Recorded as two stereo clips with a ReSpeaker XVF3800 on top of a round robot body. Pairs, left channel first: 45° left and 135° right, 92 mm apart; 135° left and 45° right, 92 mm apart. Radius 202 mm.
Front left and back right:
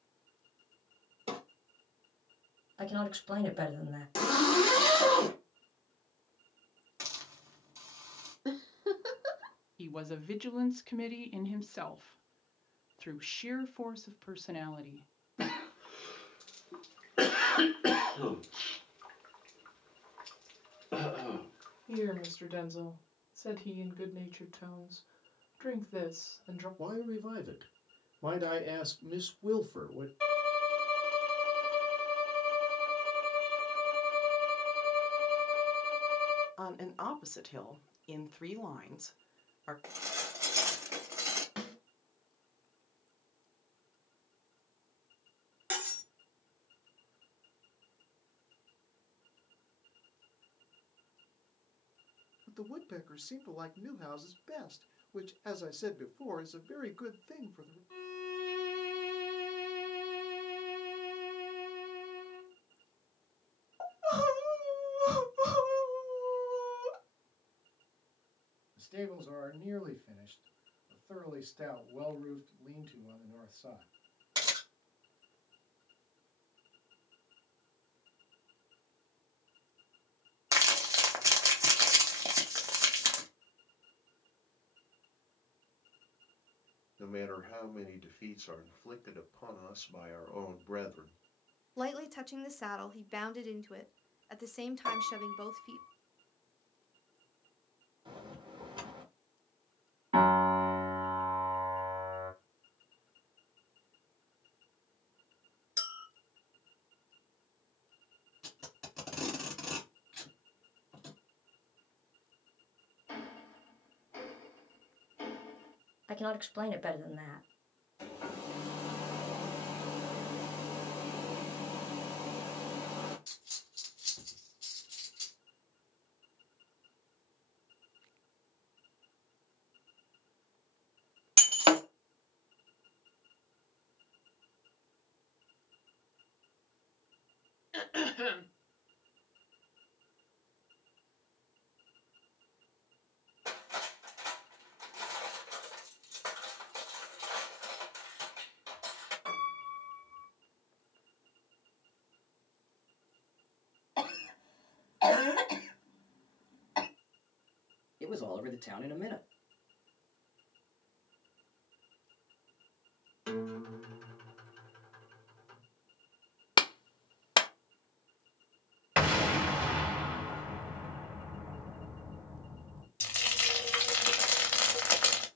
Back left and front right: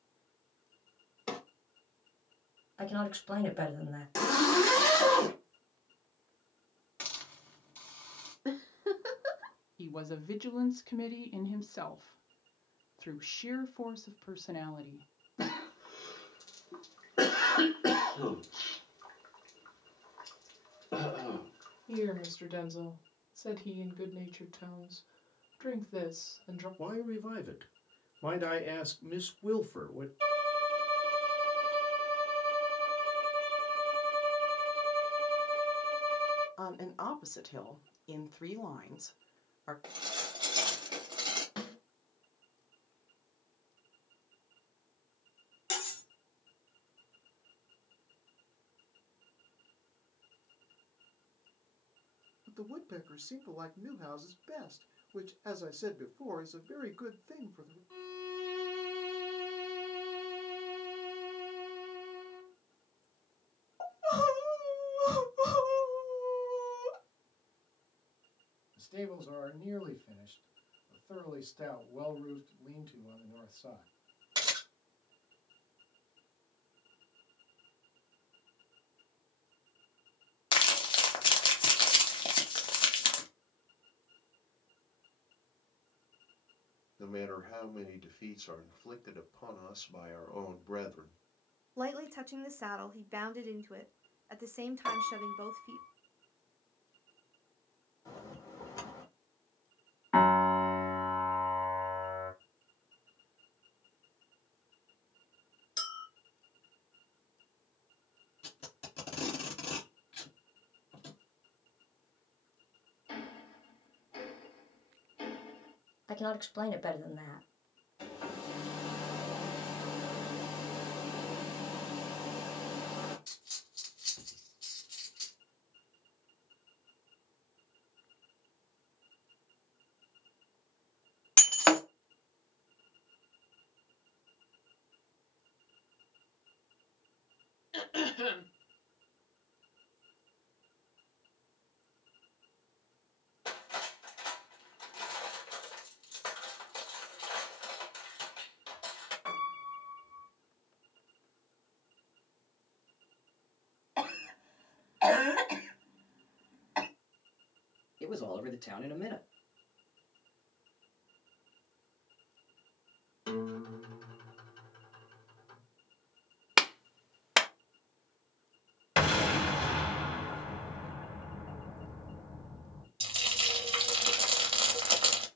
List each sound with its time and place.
1.3 s a drawer: 140° right, 1.1 m
2.8 s a woman speaking: 155° right, 1.5 m
4.2 s a zipper: 80° left, 0.9 m
7.0 s a hiss: 165° right, 1.3 m
8.4 s a giggle: 100° right, 0.8 m
9.8 s a woman speaking: 125° left, 0.7 m
15.4 s a cough: 120° left, 1.0 m
21.9 s a woman speaking: 105° left, 1.2 m
26.8 s a man speaking: 160° right, 1.1 m
30.2 s a violin: 35° right, 0.6 m
36.6 s a woman speaking: 125° left, 0.9 m
39.8 s dishes clattering: 80° right, 0.9 m
41.6 s a snare drum: 145° left, 2.0 m
45.7 s cutlery clinking: 150° left, 0.8 m
52.5 s a man speaking: 45° right, 0.7 m
57.9 s a violin: 90° left, 1.5 m
63.8 s crying: 150° left, 1.9 m
68.8 s a man speaking: 155° left, 1.7 m
74.3 s a camera shutter: 90° right, 0.6 m
80.5 s crumpling: 170° left, 0.7 m
87.0 s a man speaking: 110° left, 1.0 m
91.8 s a woman speaking: 45° right, 0.7 m
94.8 s a piano: 120° right, 1.6 m
98.0 s a bell: 170° right, 1.0 m
100.1 s a piano: 150° right, 0.9 m
105.8 s a clink: 170° left, 1.1 m
108.4 s tape being pulled: 135° left, 1.4 m
113.1 s ticking: 115° left, 1.2 m
116.1 s a woman speaking: 155° left, 1.0 m
118.0 s a hair dryer: 100° left, 0.5 m
123.3 s a dropped coin: 90° left, 0.9 m
131.4 s breaking glass: 145° right, 0.6 m
137.7 s throat clearing: 120° left, 0.7 m
143.4 s cutlery clinking: 170° left, 1.1 m
149.2 s a piano: 115° right, 0.7 m
154.0 s a cough: 35° left, 0.8 m
158.0 s a man speaking: 110° left, 1.7 m
163.3 s a guitar: 125° left, 1.5 m
166.6 s a clap: 40° left, 0.5 m
169.0 s an explosion: 150° left, 1.7 m
173.0 s frying: 25° right, 0.6 m